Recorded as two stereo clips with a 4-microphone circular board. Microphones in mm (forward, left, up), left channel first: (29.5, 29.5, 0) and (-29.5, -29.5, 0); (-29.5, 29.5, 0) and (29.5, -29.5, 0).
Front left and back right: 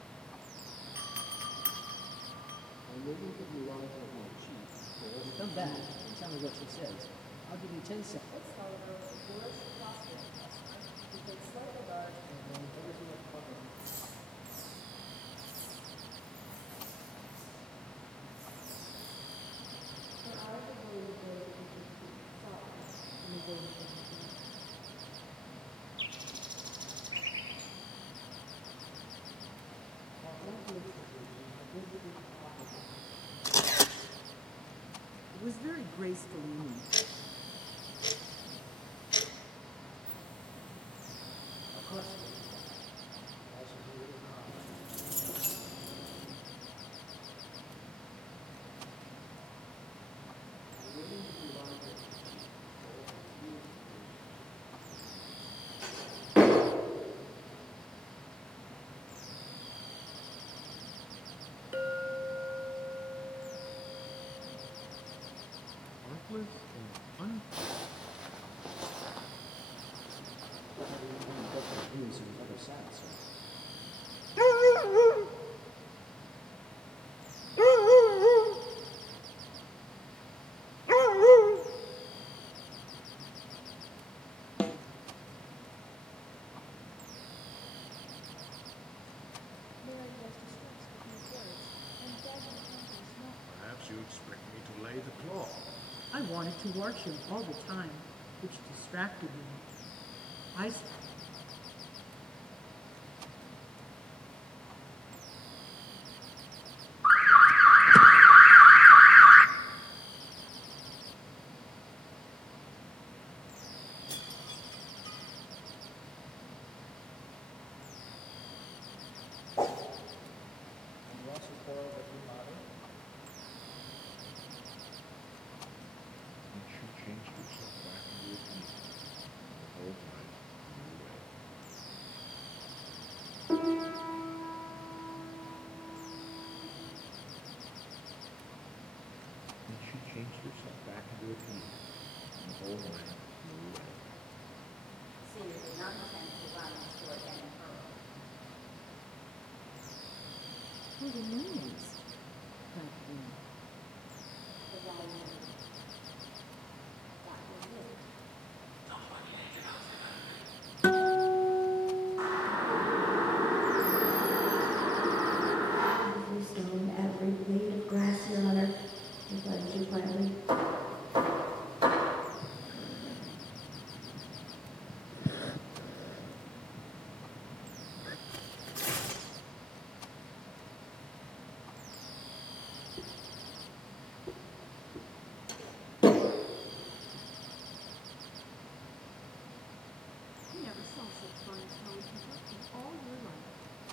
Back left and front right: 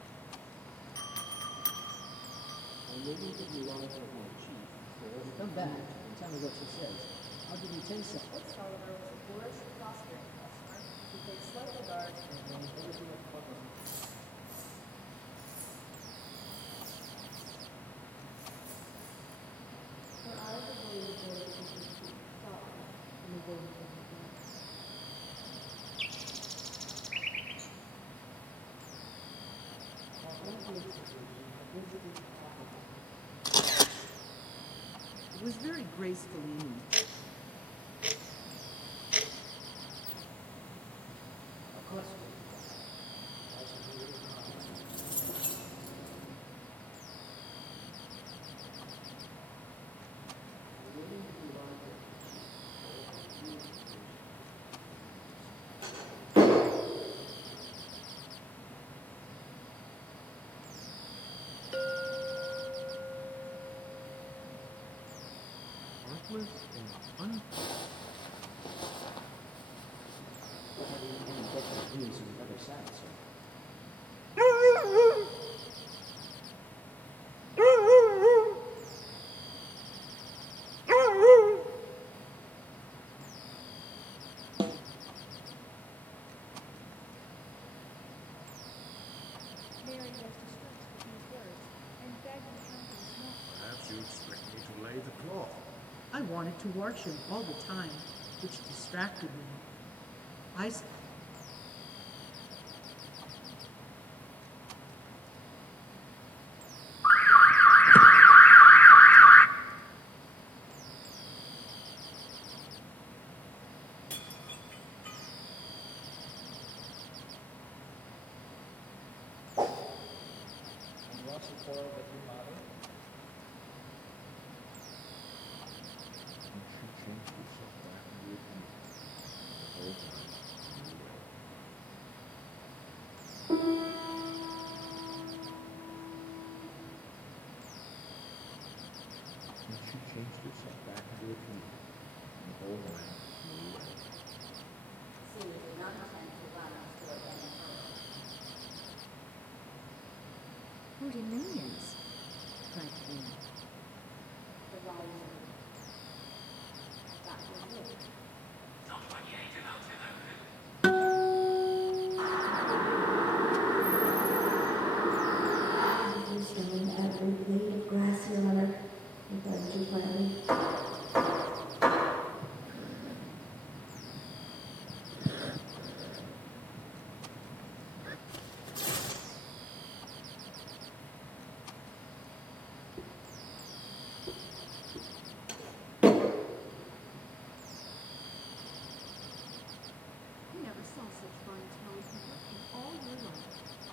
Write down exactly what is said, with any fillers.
And we need to be long for my cheese. So when we come back and tell me what she says, I'll give you ten seconds. Let's talk about the worst possible customer. You can swipe the guard and then everything will cover. So I like the way you go to stop and you go to It was very gracefully moved. Of course, that's a little and fun. Perhaps you expect me to lay the claw. I wanted to watch him all the time, which distracted me. I st- changed herself back into a human. The whole line moved away. So you did not intend to run toward any further. Who the minions? cried Queen. The volume. That was it. Don't forget to not say that. Stone every blade of grass here on earth. Thank you, finally.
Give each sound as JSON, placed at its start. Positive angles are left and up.
{"t": 0.9, "sound": "a doorbell", "azimuth_deg": 170, "distance_m": 3.0}
{"t": 2.9, "sound": "a woman speaking", "azimuth_deg": 5, "distance_m": 3.5}
{"t": 5.2, "sound": "a man speaking", "azimuth_deg": 125, "distance_m": 2.5}
{"t": 8.3, "sound": "a woman speaking", "azimuth_deg": -125, "distance_m": 5.5}
{"t": 12.3, "sound": "a man speaking", "azimuth_deg": -30, "distance_m": 4.0}
{"t": 13.8, "sound": "keys jangling", "azimuth_deg": -85, "distance_m": 9.0}
{"t": 20.2, "sound": "a woman speaking", "azimuth_deg": -150, "distance_m": 5.0}
{"t": 26.0, "sound": "a bird", "azimuth_deg": -140, "distance_m": 2.0}
{"t": 30.2, "sound": "a woman speaking", "azimuth_deg": -25, "distance_m": 6.0}
{"t": 33.5, "sound": "a camera shutter", "azimuth_deg": 95, "distance_m": 1.0}
{"t": 35.3, "sound": "a woman speaking", "azimuth_deg": -150, "distance_m": 1.2}
{"t": 36.9, "sound": "ticking", "azimuth_deg": 30, "distance_m": 0.9}
{"t": 40.0, "sound": "a hiss", "azimuth_deg": 55, "distance_m": 2.0}
{"t": 41.7, "sound": "a man speaking", "azimuth_deg": -35, "distance_m": 4.5}
{"t": 44.5, "sound": "keys jangling", "azimuth_deg": 135, "distance_m": 2.5}
{"t": 50.8, "sound": "a woman speaking", "azimuth_deg": -55, "distance_m": 8.5}
{"t": 55.8, "sound": "a door slam", "azimuth_deg": -55, "distance_m": 10.0}
{"t": 61.7, "sound": "a clink", "azimuth_deg": -105, "distance_m": 0.8}
{"t": 66.0, "sound": "a man speaking", "azimuth_deg": 10, "distance_m": 1.1}
{"t": 67.5, "sound": "a zipper", "azimuth_deg": 145, "distance_m": 1.6}
{"t": 70.9, "sound": "a man speaking", "azimuth_deg": -120, "distance_m": 4.5}
{"t": 74.4, "sound": "a dog barking", "azimuth_deg": 10, "distance_m": 0.6}
{"t": 84.6, "sound": "a snare drum", "azimuth_deg": -30, "distance_m": 0.6}
{"t": 89.8, "sound": "a woman speaking", "azimuth_deg": 65, "distance_m": 2.5}
{"t": 93.5, "sound": "a man speaking", "azimuth_deg": -70, "distance_m": 1.7}
{"t": 96.1, "sound": "a woman speaking", "azimuth_deg": -155, "distance_m": 1.4}
{"t": 100.9, "sound": "knocking", "azimuth_deg": -30, "distance_m": 8.5}
{"t": 107.0, "sound": "an alarm", "azimuth_deg": 130, "distance_m": 0.8}
{"t": 114.1, "sound": "dishes clattering", "azimuth_deg": 70, "distance_m": 2.0}
{"t": 119.6, "sound": "a whoosh", "azimuth_deg": -5, "distance_m": 2.5}
{"t": 121.1, "sound": "a man speaking", "azimuth_deg": 65, "distance_m": 3.5}
{"t": 126.5, "sound": "a man speaking", "azimuth_deg": -60, "distance_m": 2.5}
{"t": 133.5, "sound": "a piano", "azimuth_deg": -40, "distance_m": 5.0}
{"t": 139.7, "sound": "a man speaking", "azimuth_deg": 165, "distance_m": 3.0}
{"t": 145.2, "sound": "a woman speaking", "azimuth_deg": -45, "distance_m": 9.0}
{"t": 151.0, "sound": "a woman speaking", "azimuth_deg": 55, "distance_m": 1.6}
{"t": 154.7, "sound": "a woman speaking", "azimuth_deg": -145, "distance_m": 7.5}
{"t": 158.9, "sound": "whispering", "azimuth_deg": -140, "distance_m": 8.0}
{"t": 160.8, "sound": "a guitar", "azimuth_deg": 30, "distance_m": 1.8}
{"t": 162.2, "sound": "a siren", "azimuth_deg": -80, "distance_m": 10.0}
{"t": 166.0, "sound": "a woman speaking", "azimuth_deg": -55, "distance_m": 10.0}
{"t": 170.5, "sound": "hammering", "azimuth_deg": -135, "distance_m": 6.5}
{"t": 172.4, "sound": "breathing", "azimuth_deg": 5, "distance_m": 0.6}
{"t": 178.3, "sound": "tearing paper", "azimuth_deg": 115, "distance_m": 3.5}
{"t": 183.0, "sound": "a whoosh", "azimuth_deg": -75, "distance_m": 2.5}
{"t": 185.5, "sound": "a door slam", "azimuth_deg": 25, "distance_m": 3.0}
{"t": 190.5, "sound": "a woman speaking", "azimuth_deg": -5, "distance_m": 1.7}